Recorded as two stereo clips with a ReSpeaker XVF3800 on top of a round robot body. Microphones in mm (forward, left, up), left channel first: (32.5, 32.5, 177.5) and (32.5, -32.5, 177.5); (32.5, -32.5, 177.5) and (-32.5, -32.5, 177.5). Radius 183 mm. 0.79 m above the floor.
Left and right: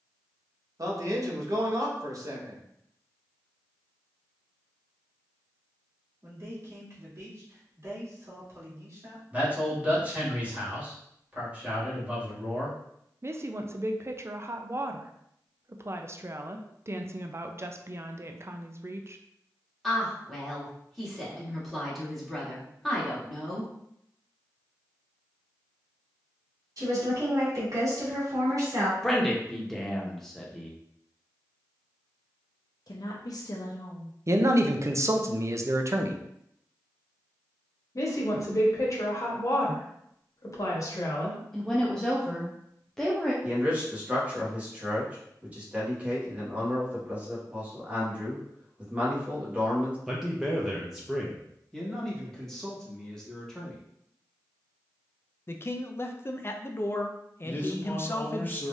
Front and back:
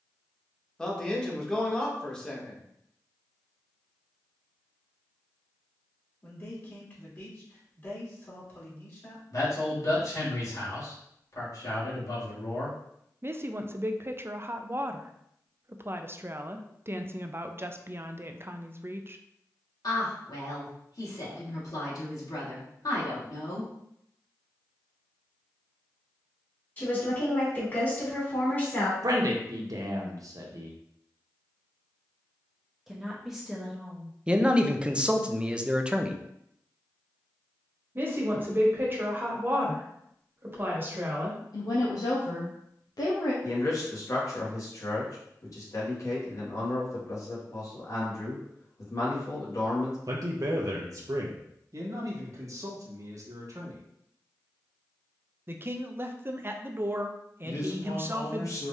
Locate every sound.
0.8 s a man speaking: 75° right, 1.6 m
6.2 s a man speaking: 50° right, 2.5 m
9.3 s a man speaking: 25° right, 2.5 m
13.2 s a woman speaking: 130° right, 0.6 m
19.8 s a woman speaking: straight ahead, 2.5 m
26.8 s a woman speaking: 60° right, 2.5 m
29.0 s a man speaking: 175° left, 1.1 m
32.9 s a woman speaking: 95° left, 1.0 m
34.3 s a man speaking: 110° right, 0.8 m
38.0 s a woman speaking: 125° left, 1.3 m
41.5 s a woman speaking: 10° left, 0.9 m
43.4 s a man speaking: 25° right, 2 m
50.1 s a man speaking: 175° right, 0.7 m
51.7 s a man speaking: 170° left, 1.5 m
55.5 s a man speaking: 135° left, 0.6 m
57.5 s a man speaking: 30° left, 1.3 m